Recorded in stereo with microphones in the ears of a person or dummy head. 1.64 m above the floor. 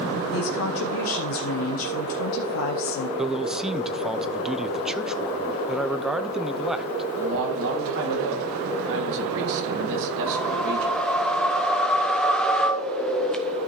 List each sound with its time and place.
0.3 s a woman speaking: 75° left (ahead or behind), 0.9 m
3.2 s a man speaking: 5° right (ahead or behind), 0.6 m
7.2 s a man speaking: 70° right (ahead or behind), 2 m
10.3 s a whoosh: 5° left (ahead or behind), 0.9 m